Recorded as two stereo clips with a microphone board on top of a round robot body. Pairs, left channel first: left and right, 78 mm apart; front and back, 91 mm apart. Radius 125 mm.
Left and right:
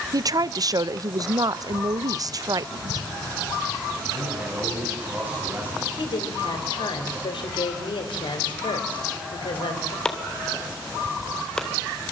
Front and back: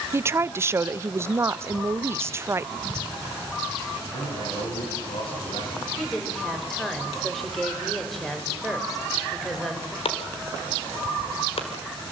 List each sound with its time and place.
0.1 s a woman speaking: 120° right, 0.7 m
4.1 s a man speaking: 20° right, 8 m
6.0 s a woman speaking: 90° left, 3.5 m
10.1 s chopping: 10° left, 2.5 m